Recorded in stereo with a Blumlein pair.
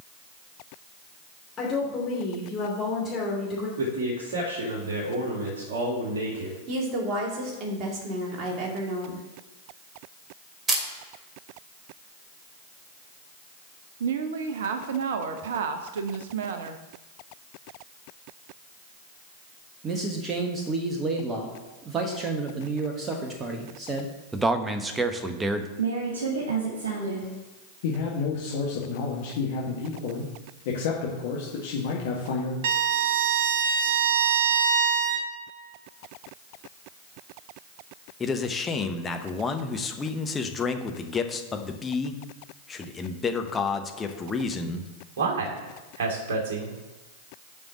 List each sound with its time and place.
1.6 s a woman speaking: 20° left, 2.5 m
3.8 s a man speaking: 55° right, 2.5 m
6.7 s a woman speaking: 30° right, 3 m
10.7 s a camera shutter: 15° right, 2 m
14.0 s a woman speaking: 60° right, 0.8 m
19.8 s a man speaking: 20° right, 1.3 m
24.3 s a man speaking: 10° right, 1.0 m
25.8 s a woman speaking: 70° right, 2.5 m
27.8 s a man speaking: 50° left, 1.5 m
32.6 s a violin: 55° right, 0.9 m
38.2 s a man speaking: 20° left, 1.0 m
45.2 s a man speaking: 55° right, 2.5 m